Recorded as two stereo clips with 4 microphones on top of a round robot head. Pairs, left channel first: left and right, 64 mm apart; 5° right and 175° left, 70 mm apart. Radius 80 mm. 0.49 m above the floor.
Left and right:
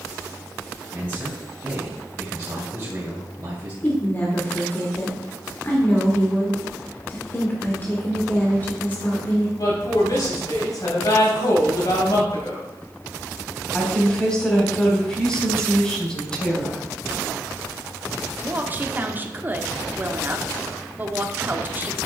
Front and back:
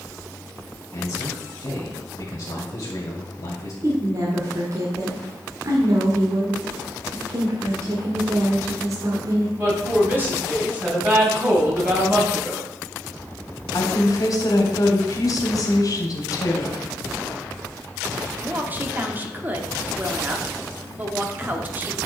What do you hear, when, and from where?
0.9 s a man speaking: 30° right, 2 m
3.8 s a woman speaking: 145° left, 1.6 m
9.6 s a woman speaking: 115° left, 3.5 m
13.7 s a woman speaking: 15° left, 1.7 m
18.4 s a woman speaking: 135° right, 1.2 m